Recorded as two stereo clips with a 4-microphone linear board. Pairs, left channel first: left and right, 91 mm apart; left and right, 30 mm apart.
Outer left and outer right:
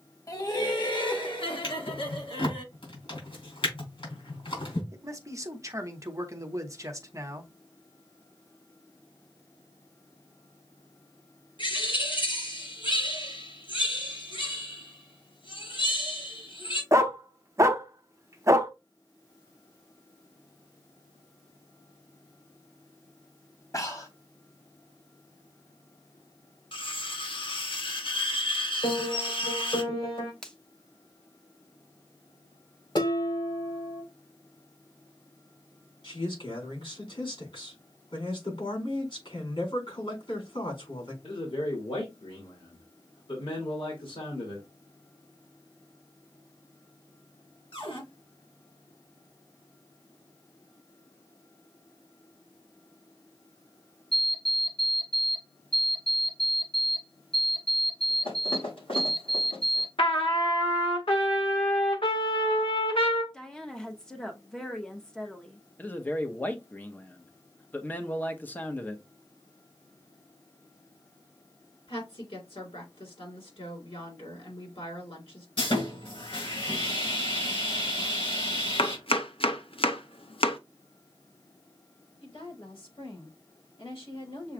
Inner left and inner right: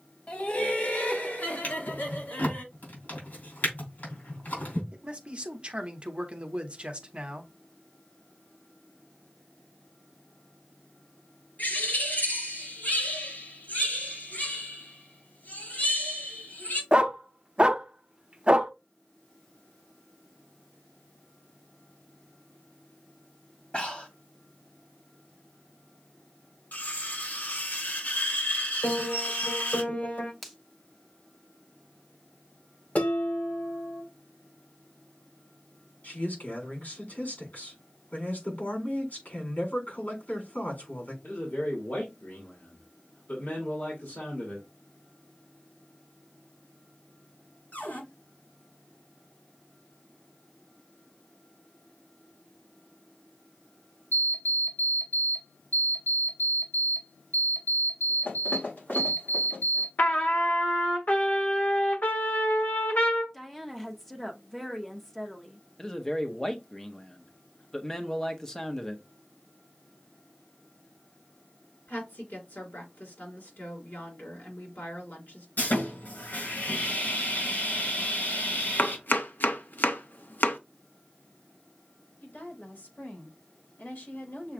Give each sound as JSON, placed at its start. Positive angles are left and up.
{"t": 0.3, "sound": "laughter", "side_deg": 40, "distance_m": 1.2}
{"t": 1.6, "sound": "a drawer", "side_deg": 70, "distance_m": 3.5}
{"t": 4.9, "sound": "a man speaking", "side_deg": -35, "distance_m": 0.9}
{"t": 11.6, "sound": "a bird", "side_deg": 65, "distance_m": 5.0}
{"t": 16.9, "sound": "a dog barking", "side_deg": -35, "distance_m": 0.5}
{"t": 23.7, "sound": "breathing", "side_deg": 35, "distance_m": 1.4}
{"t": 26.7, "sound": "cutlery clinking", "side_deg": 70, "distance_m": 0.9}
{"t": 28.8, "sound": "a piano", "side_deg": 80, "distance_m": 4.0}
{"t": 30.4, "sound": "a finger snap", "side_deg": 10, "distance_m": 0.8}
{"t": 33.0, "sound": "dishes clattering", "side_deg": 60, "distance_m": 1.7}
{"t": 36.0, "sound": "a man speaking", "side_deg": 65, "distance_m": 4.0}
{"t": 41.2, "sound": "a man speaking", "side_deg": 80, "distance_m": 2.5}
{"t": 47.7, "sound": "a cupboard door", "side_deg": 80, "distance_m": 3.5}
{"t": 54.1, "sound": "an alarm clock", "side_deg": 85, "distance_m": 1.6}
{"t": 60.0, "sound": "a trumpet", "side_deg": 75, "distance_m": 1.2}
{"t": 63.3, "sound": "a woman speaking", "side_deg": 5, "distance_m": 0.9}
{"t": 65.8, "sound": "a man speaking", "side_deg": 20, "distance_m": 0.8}
{"t": 71.9, "sound": "a woman speaking", "side_deg": 80, "distance_m": 3.5}
{"t": 75.6, "sound": "sawing", "side_deg": 75, "distance_m": 4.0}
{"t": 78.8, "sound": "chopping", "side_deg": 80, "distance_m": 0.6}
{"t": 82.2, "sound": "a woman speaking", "side_deg": 80, "distance_m": 3.0}